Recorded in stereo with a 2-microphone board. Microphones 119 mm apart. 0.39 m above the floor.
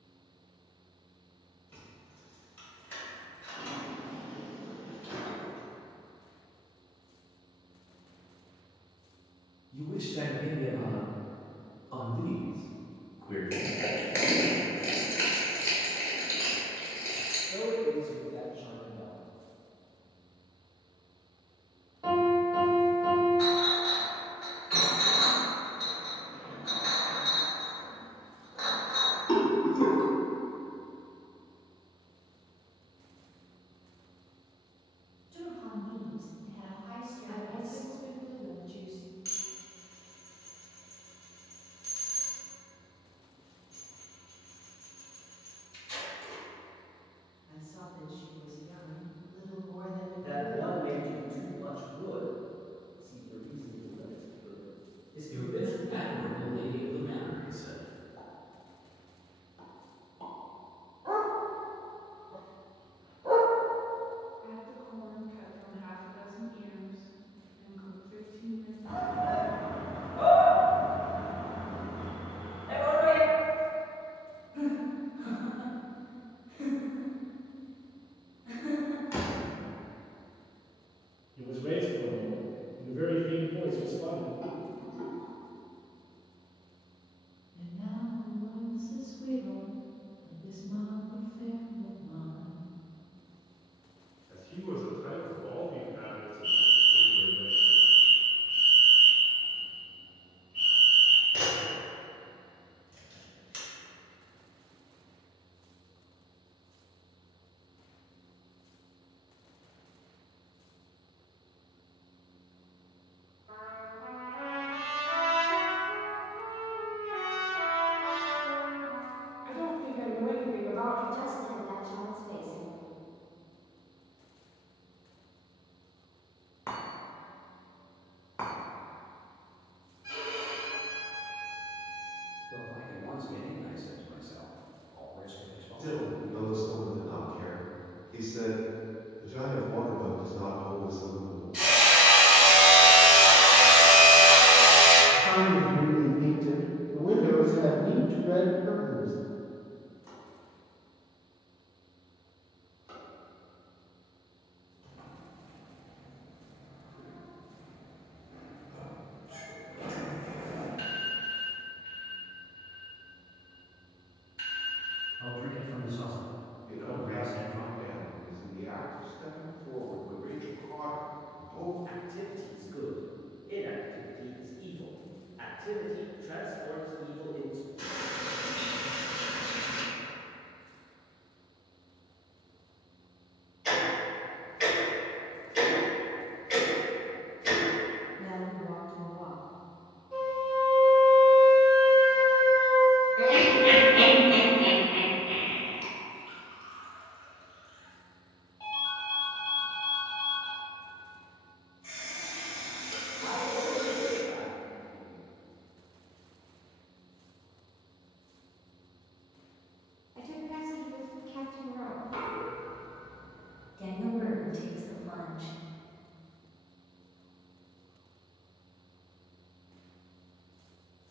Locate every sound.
1.7 s keys jangling: 15° left (ahead or behind), 1.2 m
3.5 s a drawer: 20° right (ahead or behind), 1.2 m
9.7 s a man speaking: 40° left (ahead or behind), 1.1 m
13.5 s crushing: 20° left (ahead or behind), 0.8 m
17.5 s a man speaking: 60° left (ahead or behind), 1.6 m
22.0 s a piano: 40° right (ahead or behind), 0.6 m
23.4 s a clink: centre (ahead or behind), 1.3 m
29.3 s a rattle: 40° left (ahead or behind), 0.6 m
35.3 s a woman speaking: 50° right (ahead or behind), 1.3 m
37.3 s a woman speaking: 5° left (ahead or behind), 1.7 m
39.2 s dishes clattering: 30° left (ahead or behind), 0.6 m
45.7 s tape being pulled: 30° right (ahead or behind), 1.9 m
47.5 s a woman speaking: 40° left (ahead or behind), 1.5 m
50.2 s a man speaking: 50° right (ahead or behind), 1.9 m
55.3 s a man speaking: 55° left (ahead or behind), 1.6 m
58.2 s a pop: 55° left (ahead or behind), 0.8 m
61.0 s a dog barking: 40° right (ahead or behind), 0.6 m
64.4 s a woman speaking: 15° left (ahead or behind), 1.0 m
68.8 s a shout: 5° right (ahead or behind), 1.3 m
74.5 s laughter: 20° left (ahead or behind), 1.3 m
79.1 s a door slam: 25° left (ahead or behind), 0.6 m
81.4 s a man speaking: 5° left (ahead or behind), 1.3 m
84.4 s a rattle: 30° right (ahead or behind), 1.7 m
87.5 s a woman speaking: 15° left (ahead or behind), 1.3 m
94.3 s a man speaking: centre (ahead or behind), 1.8 m
96.4 s a fire alarm: 5° right (ahead or behind), 1.9 m
101.3 s a camera shutter: 10° right (ahead or behind), 1.0 m
113.5 s a trumpet: 75° right (ahead or behind), 0.6 m
119.5 s a woman speaking: 25° right (ahead or behind), 1.0 m
121.1 s a woman speaking: 20° right (ahead or behind), 0.9 m
126.7 s a chime: 25° left (ahead or behind), 0.6 m
130.0 s a violin: 30° right (ahead or behind), 0.7 m
132.5 s a man speaking: 35° right (ahead or behind), 1.0 m
135.8 s a man speaking: 15° right (ahead or behind), 1.3 m
141.5 s hammering: 5° right (ahead or behind), 1.0 m
145.1 s a man speaking: 35° right (ahead or behind), 1.2 m
150.1 s chopping: 20° right (ahead or behind), 1.1 m
154.8 s a sliding door: 60° right (ahead or behind), 1.3 m
160.8 s an alarm: 25° right (ahead or behind), 1.8 m
165.2 s a man speaking: 40° right (ahead or behind), 1.9 m
166.7 s a man speaking: 20° left (ahead or behind), 1.1 m
171.8 s a man speaking: 20° right (ahead or behind), 0.9 m
177.8 s a running tap: 50° left (ahead or behind), 1.0 m
183.7 s ticking: centre (ahead or behind), 1.1 m
188.2 s a woman speaking: 50° right (ahead or behind), 1.9 m
190.1 s a flute: 10° right (ahead or behind), 0.7 m
193.2 s laughter: 15° right (ahead or behind), 0.9 m
195.8 s a clink: 55° left (ahead or behind), 0.8 m
198.6 s a ringtone: 30° left (ahead or behind), 1.2 m
201.8 s a running tap: 55° left (ahead or behind), 0.8 m
203.2 s a man speaking: 45° left (ahead or behind), 1.4 m
210.2 s a woman speaking: 30° right (ahead or behind), 0.9 m
212.1 s knocking: 50° right (ahead or behind), 0.7 m
213.8 s a woman speaking: centre (ahead or behind), 1.7 m